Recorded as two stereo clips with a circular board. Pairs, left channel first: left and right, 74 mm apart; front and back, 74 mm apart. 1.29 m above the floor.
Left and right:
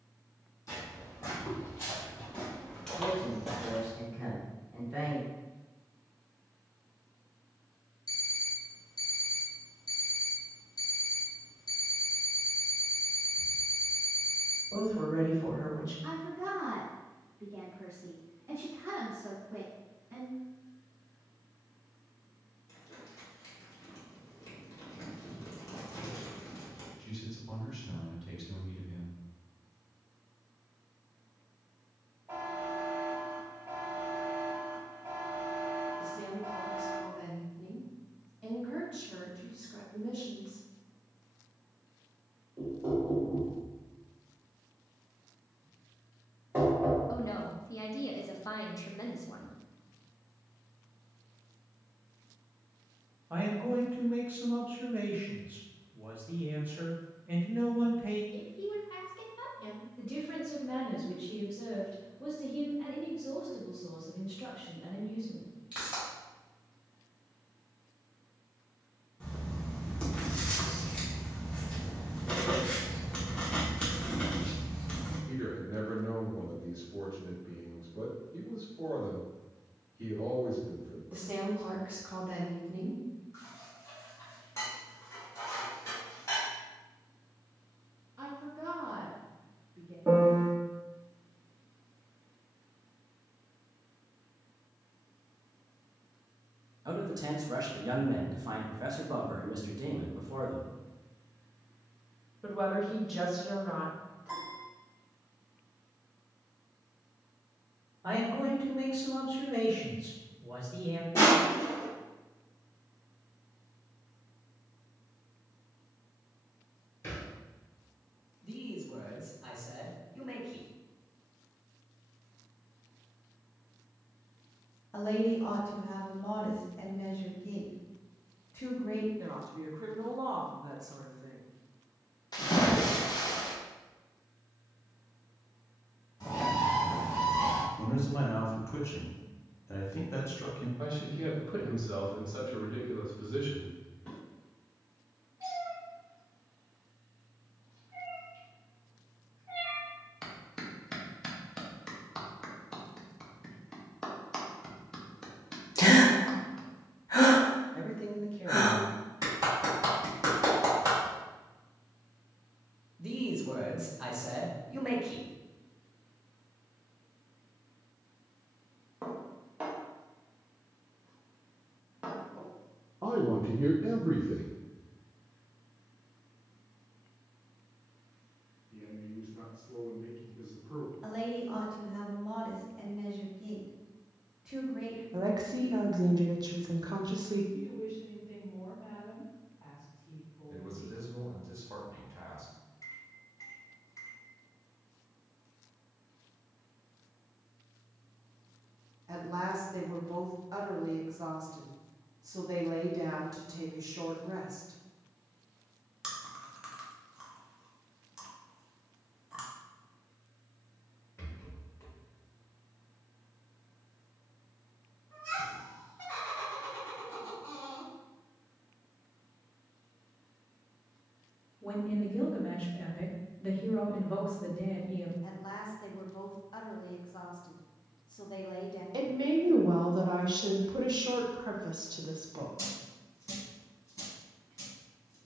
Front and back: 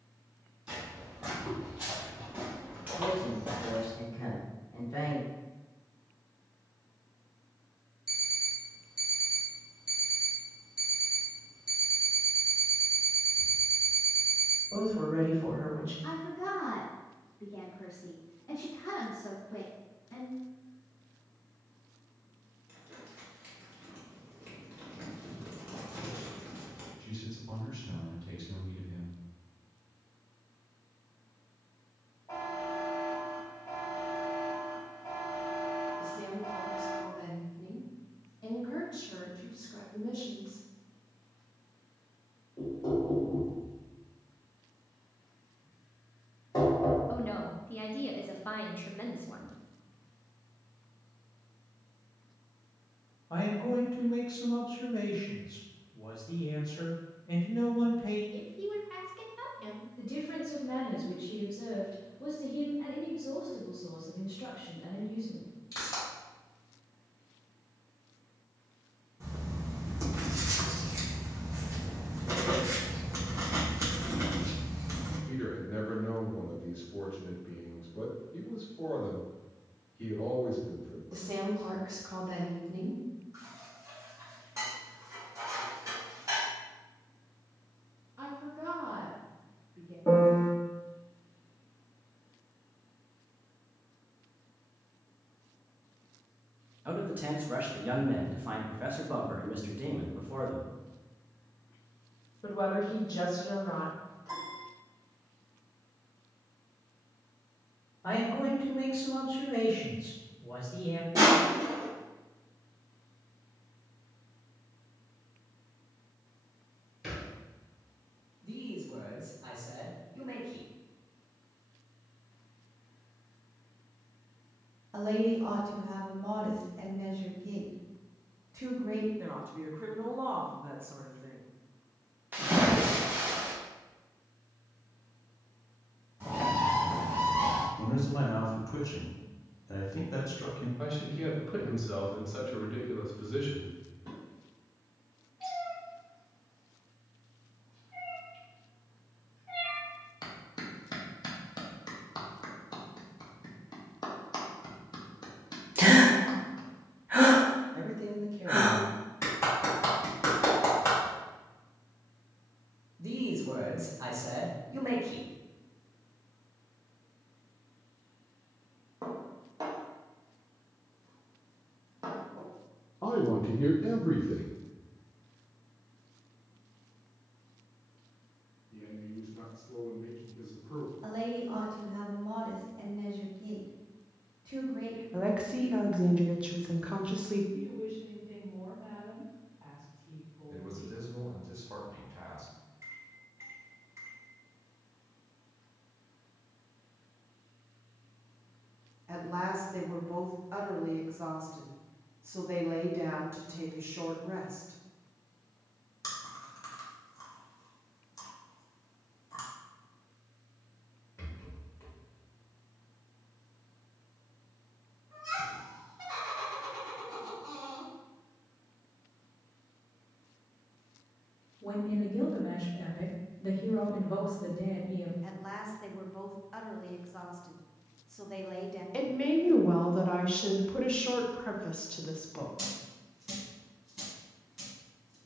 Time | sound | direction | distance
0.7 | footsteps | 115° left | 1.9 m
3.0 | a man speaking | 25° right | 1.5 m
8.1 | an alarm clock | 100° left | 0.7 m
14.7 | a woman speaking | 130° left | 1.7 m
16.0 | a woman speaking | 40° right | 1.0 m
22.7 | crumpling | 120° left | 1.3 m
27.0 | a man speaking | 175° right | 1.8 m
32.3 | a buzzer | 35° right | 0.8 m
36.0 | a woman speaking | 5° right | 1.7 m
42.6 | knocking | 25° right | 1.0 m
47.1 | a woman speaking | 60° left | 0.5 m
53.3 | a man speaking | 25° right | 0.8 m
58.3 | a woman speaking | 90° left | 0.9 m
60.0 | a woman speaking | 15° left | 1.1 m
65.7 | a pop | 20° right | 1.6 m
69.2 | writing | 165° left | 1.1 m
75.3 | a man speaking | 60° right | 1.8 m
81.1 | a woman speaking | 155° right | 0.9 m
83.3 | dishes clattering | 140° left | 1.1 m
88.2 | a woman speaking | 135° right | 0.8 m
90.1 | a piano | 40° right | 0.8 m
96.8 | a man speaking | 115° right | 0.6 m
102.4 | a woman speaking | straight ahead | 0.7 m
104.2 | a piano | 155° right | 1.4 m
108.0 | a man speaking | 50° right | 1.6 m
111.2 | crushing | 145° left | 1.5 m
117.0 | a thud | 100° left | 1.5 m
118.4 | a man speaking | 175° right | 1.9 m
124.9 | a woman speaking | 145° left | 0.9 m
129.2 | a woman speaking | 120° right | 0.7 m
132.3 | a splash | 115° left | 0.6 m
136.2 | a bird | 125° left | 1.7 m
137.8 | a man speaking | 40° left | 0.6 m
140.8 | a man speaking | 95° right | 1.2 m
144.1 | dishes clattering | 170° left | 1.6 m
145.4 | a cat meowing | 85° right | 1.3 m
150.2 | a clap | 10° left | 0.6 m
155.8 | a gasp | 120° left | 0.7 m
157.7 | a man speaking | 160° left | 0.9 m
159.2 | a clap | 50° right | 1.3 m
163.0 | a man speaking | 165° right | 0.7 m
169.0 | dishes clattering | 160° right | 0.8 m
173.0 | a man speaking | 50° right | 0.5 m
178.7 | a man speaking | 15° right | 1.4 m
181.0 | a woman speaking | 170° right | 1.0 m
185.1 | a woman speaking | 105° right | 0.5 m
187.5 | a woman speaking | 130° left | 1.9 m
190.5 | a man speaking | 135° right | 1.1 m
192.8 | a microwave | 130° left | 0.5 m
199.1 | a woman speaking | 125° right | 0.8 m
206.0 | chewing | 10° right | 0.8 m
211.2 | a rattle | 45° left | 0.9 m
215.1 | laughter | 155° left | 1.6 m
221.6 | a woman speaking | 20° left | 0.9 m
225.2 | a woman speaking | 85° left | 0.5 m
228.9 | a woman speaking | 75° right | 0.5 m
232.6 | a dropped coin | 100° left | 1.5 m